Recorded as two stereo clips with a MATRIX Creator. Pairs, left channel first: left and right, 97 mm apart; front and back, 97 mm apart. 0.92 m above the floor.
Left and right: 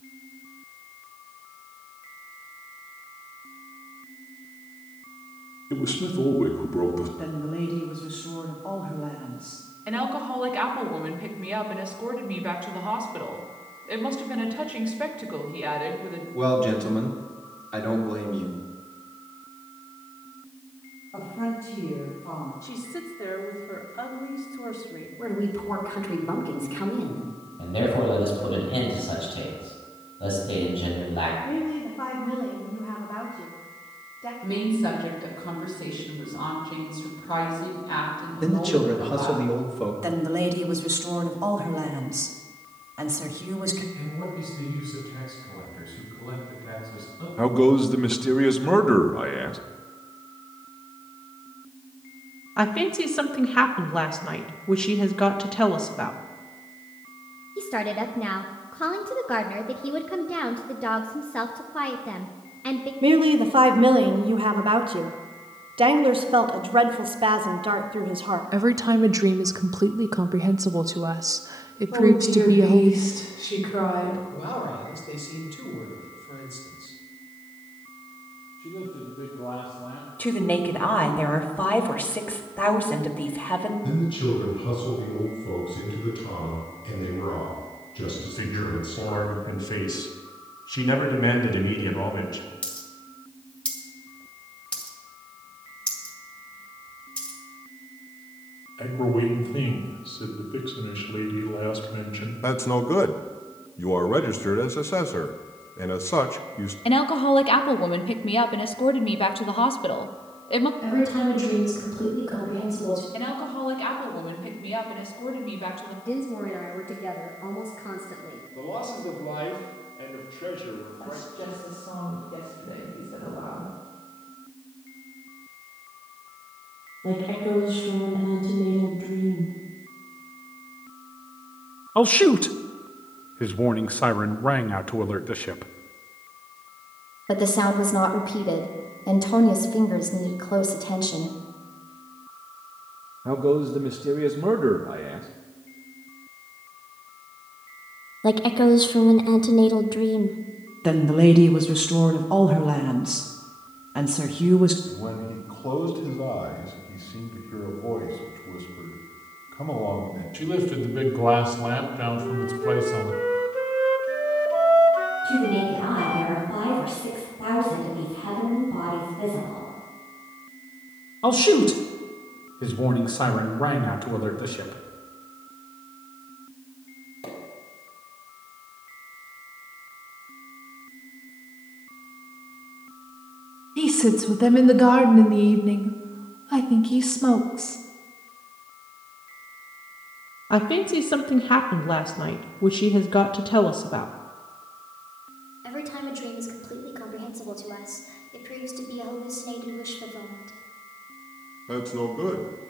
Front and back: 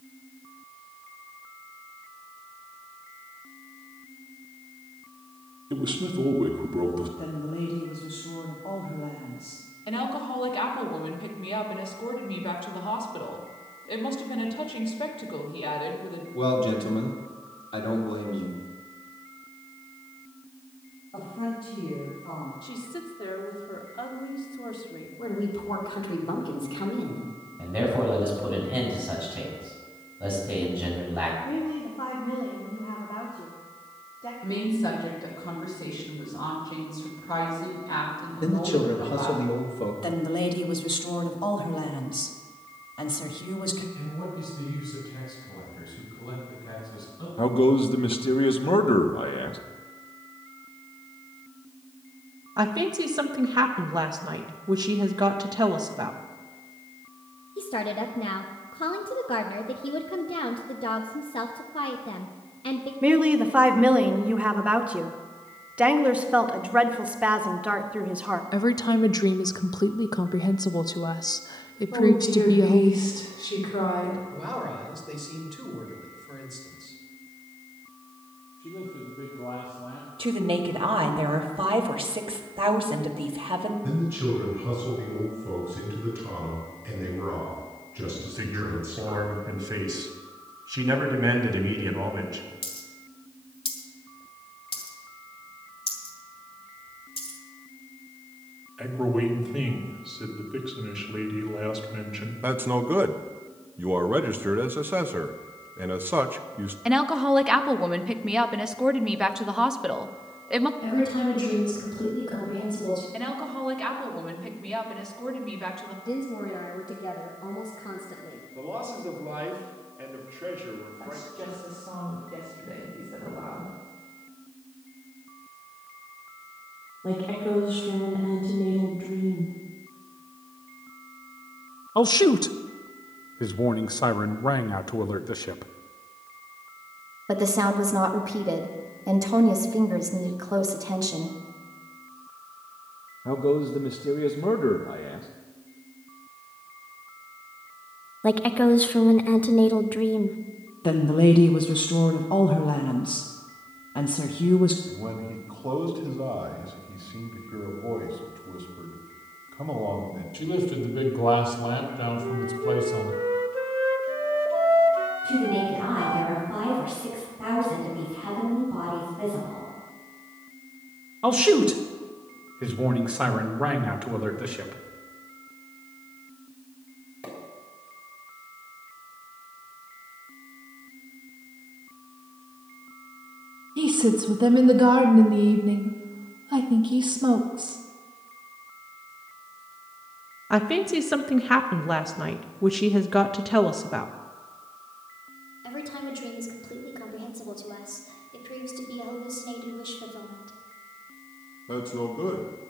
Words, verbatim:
It was Smith Oldwick who brought the... Then the lady was assured of all her lands. An alcoholic apple woman picked me up and escorted me back to the hospital. It must have been a touching spectacle, he added with a... Well, gentlemen, I don't blame you. A frontier farm. She sits there with her ugly sorcery. Where do we poor country bumpkins come in? And therefore let us put an end to such tales, lest they engender lack. Really, the five million you have about you. The main subject of conversation was Aunt Jane's surprising act in the Then the children hustled the old folk. Then the lady was restored of all her lands, and Sir Hugh was... And what is the use of tax collectors who collect the taxes of... How goes the mysterious murder, I asked. I fancy something happened last night, which she has got to tell us about. He started up now, calling to the gardener that he would come down to the dogs himself to quiet them. And merely the five million you have about you. Danglars felt a dreadful spasm dart through his heart. Every time a dream is completely comprehensible to us, it oh, proves to be a beast, she cried. To our eyes, they seem too orderly, for instance. She looked at the big glass lamp. To the naked eye, there are five or six thousand of these heaven. Then the children hustled the old folks into the tunnel, and they were off, just as they drew form and face. She never demanded immediate homage. Aggravating thing, said the vixenish lady last mentioned. That's no good. You are registered as assessor, and as such, you... An alcoholic apple woman picked me up and escorted me back to the hospital. It must... Every time a dream is completely comprehensible. An alcoholic apple woman picked me up and escorted me back to the... Dinsmore and I were together almost constantly. The losses of life and of treasure were... That's just a song of yesterday, he said aloud. Like echoes from an antenatal dream. I'll shoot! His warning siren rang out to alert the ship. But the sound was not repeated. Antonia's fingers needed close attention. How goes the mysterious murder, I asked. Like echoes from an antenatal dream. Then the lady was restored of all her lands, and Sir Hugh was... When he closed his eyes, he seemed to hear a voice which whispered, "Come along, then." She lifted the big glass lamp down from its place on it. To the naked eye, there are five or six thousand of these heavenly bodies visible. I'll shoot! His warning siren rang out to alert the ship. He sits with them in the garden in the evening. I think he smokes. I fancy something happened last night, which she has got to tell us about. Every time a dream is completely comprehensible to us, it proves to be a hallucinated wish fulfillment. That's no good.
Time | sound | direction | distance
5.7 | a man speaking | 145° left | 1.3 m
7.2 | a woman speaking | 10° left | 1.4 m
9.9 | a woman speaking | 15° right | 1.8 m
16.3 | a man speaking | 10° left | 2.5 m
21.1 | a woman speaking | 35° left | 4.5 m
22.6 | a woman speaking | 35° left | 1.9 m
25.2 | a woman speaking | 25° left | 3 m
27.6 | a man speaking | 105° left | 5.5 m
31.4 | a woman speaking | 35° left | 1.7 m
34.4 | a woman speaking | 50° left | 4.5 m
38.4 | a man speaking | straight ahead | 1.4 m
40.0 | a woman speaking | 30° right | 1.6 m
44.0 | a man speaking | 45° left | 6.5 m
47.4 | a man speaking | 5° left | 1.0 m
52.6 | a woman speaking | 165° left | 0.9 m
57.6 | a woman speaking | 15° left | 0.7 m
63.0 | a woman speaking | 105° right | 0.9 m
68.5 | a woman speaking | 40° right | 0.5 m
71.9 | a woman speaking | 40° left | 3.5 m
74.3 | a man speaking | 90° left | 3.5 m
78.6 | a man speaking | 50° left | 2 m
80.2 | a woman speaking | 160° left | 1.4 m
83.8 | a man speaking | 110° left | 5 m
88.2 | a man speaking | 130° left | 2 m
92.6 | a dropped coin | 10° left | 2.0 m
98.8 | a man speaking | 95° left | 2 m
102.4 | a man speaking | 125° left | 0.7 m
106.8 | a woman speaking | 95° left | 0.7 m
110.8 | a woman speaking | 35° left | 4.5 m
113.1 | a woman speaking | 85° left | 2 m
116.0 | a woman speaking | 30° left | 1.4 m
118.5 | a man speaking | 115° left | 2.5 m
121.0 | a woman speaking | 95° left | 3 m
127.0 | a woman speaking | 70° left | 2 m
131.9 | a man speaking | 20° left | 0.5 m
137.3 | a woman speaking | 130° left | 1.2 m
143.2 | a man speaking | 40° right | 0.6 m
148.2 | a woman speaking | 70° left | 0.7 m
150.8 | a woman speaking | 10° right | 0.6 m
154.9 | a man speaking | 135° left | 1.9 m
160.3 | a man speaking | 15° right | 2.5 m
162.2 | a flute | 170° right | 1.1 m
165.2 | a woman speaking | 105° left | 5.5 m
171.2 | a man speaking | 100° left | 1.4 m
177.2 | a pop | 105° left | 3 m
183.8 | a woman speaking | 170° left | 0.9 m
190.5 | a woman speaking | 85° left | 0.5 m
195.6 | a woman speaking | 35° left | 2.5 m
201.7 | a man speaking | 10° left | 1.0 m